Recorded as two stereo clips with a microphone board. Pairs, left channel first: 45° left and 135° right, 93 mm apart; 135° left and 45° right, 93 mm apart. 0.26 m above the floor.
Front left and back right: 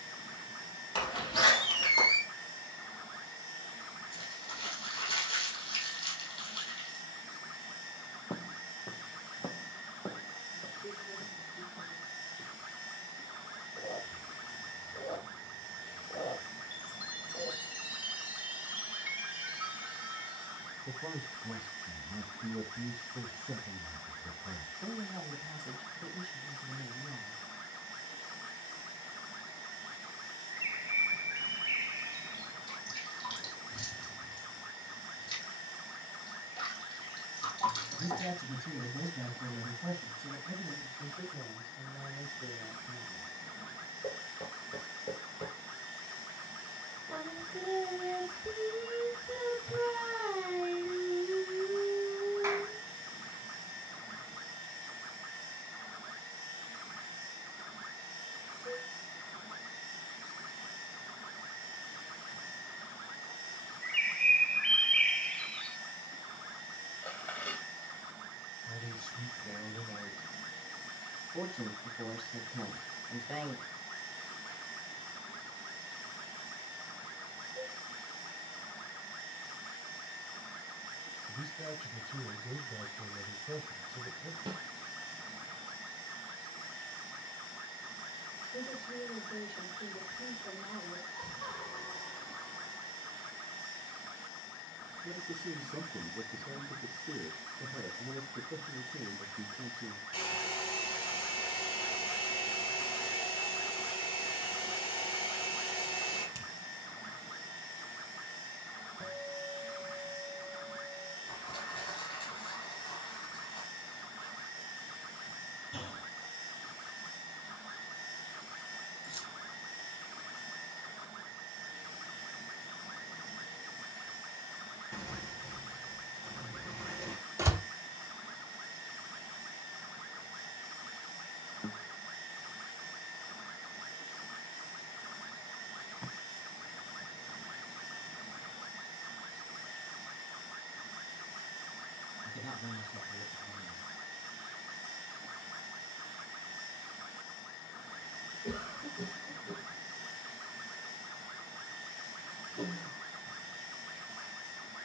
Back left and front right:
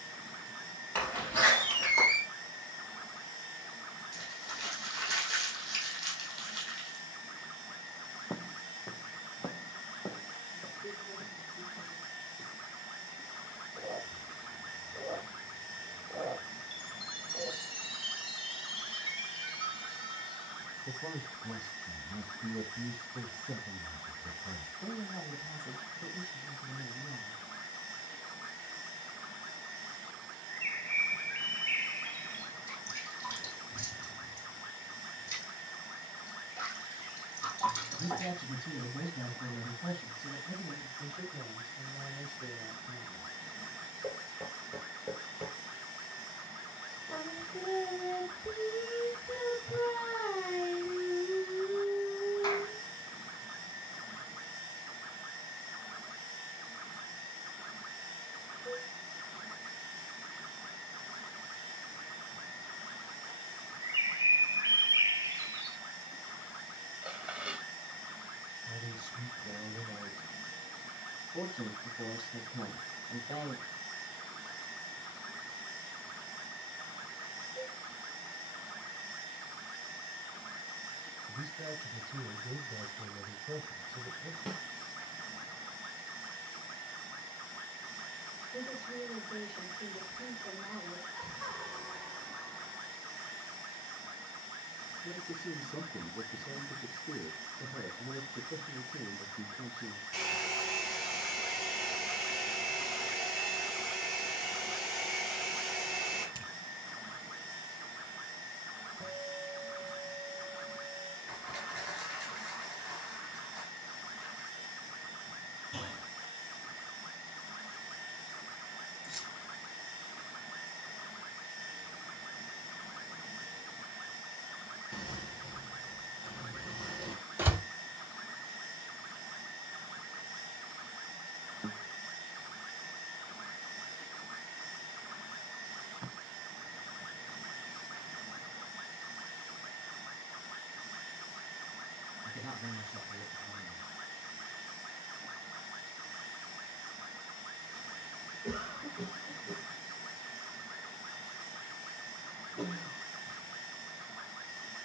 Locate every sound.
0.9 s a door slam: 65° left, 4.5 m
4.1 s crumpling: 40° left, 5.5 m
8.3 s footsteps: 70° left, 0.6 m; by 12.5 s 95° left, 3.5 m
13.8 s a squeak: 30° left, 1.9 m
16.7 s a chime: 155° left, 3 m
20.9 s a man speaking: straight behind, 1.0 m
24.8 s a man speaking: 145° left, 2 m
30.5 s a bird: 170° right, 0.7 m
32.7 s dripping: 75° left, 4 m
37.9 s a man speaking: 170° left, 4 m
41.0 s a man speaking: 35° left, 1.3 m
44.0 s knocking: 30° left, 4 m
47.1 s singing: 175° left, 0.5 m
52.4 s a clap: 175° left, 2.0 m
58.6 s a cowbell: 65° left, 6 m
63.8 s a bird: 25° right, 1.1 m
67.0 s dishes clattering: 10° left, 0.7 m
68.7 s a man speaking: 10° right, 1.4 m
71.3 s a man speaking: 130° left, 2.0 m
77.6 s a cowbell: 100° right, 0.8 m
81.3 s a man speaking: 35° right, 1.1 m
84.5 s a snare drum: 140° right, 1.4 m
88.5 s a woman speaking: 50° left, 4.5 m
91.1 s laughter: 50° left, 3 m
95.0 s a man speaking: 175° right, 2.5 m
100.1 s a hair dryer: 40° left, 5 m
106.3 s a finger snap: 175° left, 2.5 m
109.0 s a guitar: 20° right, 1.1 m
111.3 s crushing: 40° left, 4 m
115.7 s a clunk: 45° left, 1.5 m
119.0 s keys jangling: 40° left, 2.5 m
124.9 s tearing paper: 105° left, 1.7 m
127.4 s a door slam: 100° right, 0.9 m
131.6 s a guitar: straight ahead, 0.5 m
136.0 s tape being pulled: 45° right, 0.5 m
142.2 s a man speaking: 35° left, 3 m
148.4 s a cough: 35° left, 5.5 m